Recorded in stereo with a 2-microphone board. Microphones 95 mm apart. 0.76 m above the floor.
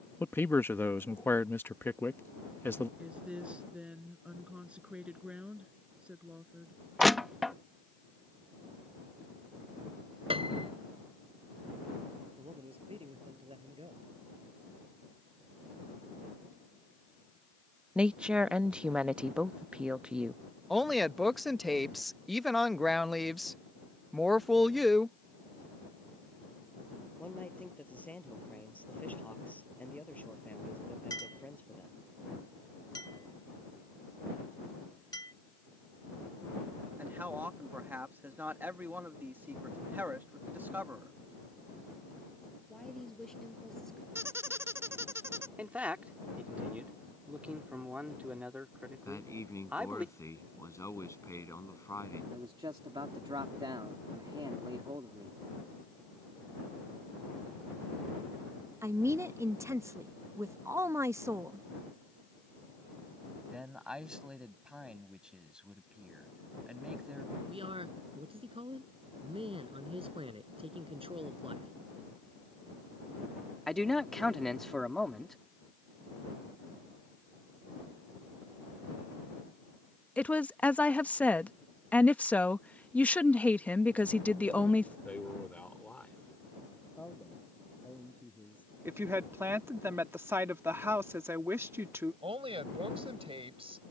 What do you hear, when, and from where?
0.2 s a man speaking: 25° left (ahead or behind)
3.0 s a woman speaking: 15° right (ahead or behind)
7.0 s crushing: centre (ahead or behind)
10.3 s a piano: 85° right
12.4 s a man speaking: 85° right
17.9 s a woman speaking: 10° right (ahead or behind)
20.7 s a woman speaking: centre (ahead or behind)
27.2 s a man speaking: 15° left (ahead or behind)
31.1 s a clink: 45° left (ahead or behind)
37.0 s a man speaking: 20° right (ahead or behind)
42.7 s a woman speaking: 5° left (ahead or behind)
44.1 s a squeak: 30° right (ahead or behind)
45.6 s a man speaking: 15° right (ahead or behind)
49.0 s a man speaking: 30° left (ahead or behind)
52.3 s a man speaking: 60° right (ahead or behind)
58.8 s a woman speaking: 30° right (ahead or behind)
63.5 s a man speaking: 10° right (ahead or behind)
67.5 s a man speaking: 75° right (ahead or behind)
73.7 s a man speaking: 5° left (ahead or behind)
80.2 s a woman speaking: 15° left (ahead or behind)
85.0 s a man speaking: 15° left (ahead or behind)
87.0 s a man speaking: 15° left (ahead or behind)
88.8 s a woman speaking: 30° right (ahead or behind)
92.2 s a woman speaking: 80° right